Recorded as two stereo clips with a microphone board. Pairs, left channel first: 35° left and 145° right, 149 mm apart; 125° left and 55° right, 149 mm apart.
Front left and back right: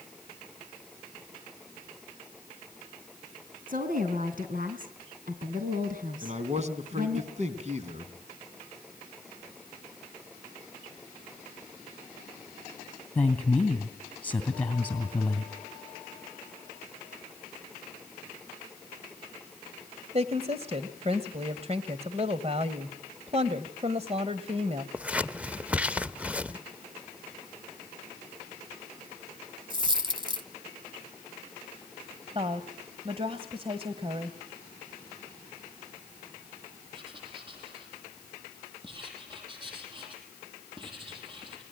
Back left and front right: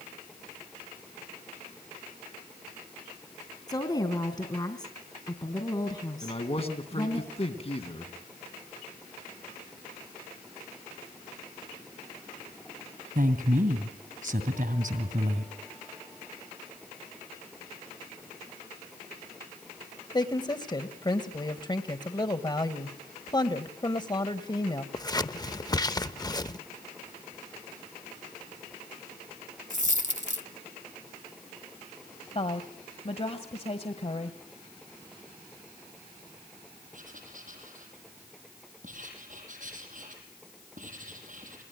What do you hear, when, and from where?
3.7 s a woman speaking: 170° right, 3.5 m
6.2 s a man speaking: 175° left, 4 m
13.2 s a woman speaking: 45° right, 2.5 m
20.1 s a woman speaking: straight behind, 2.5 m
24.9 s scissors: 145° left, 0.7 m
29.7 s a dropped coin: 90° right, 1.3 m
32.4 s a woman speaking: 165° left, 1.6 m
36.9 s writing: 90° right, 8.5 m